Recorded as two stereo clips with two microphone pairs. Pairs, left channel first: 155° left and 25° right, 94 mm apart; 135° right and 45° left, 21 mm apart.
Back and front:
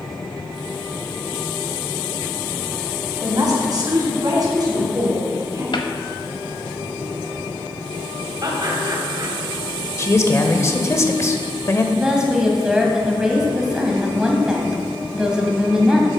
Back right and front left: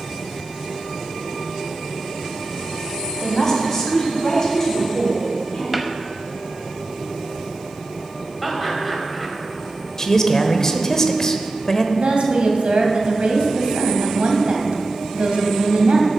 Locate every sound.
3.2 s a woman speaking: 60° right, 2.5 m; by 5.6 s 70° right, 5 m
5.7 s a cupboard door: 130° left, 0.9 m
8.4 s laughter: 40° right, 2 m
10.0 s a man speaking: straight behind, 1.0 m
11.9 s a woman speaking: 55° left, 1.9 m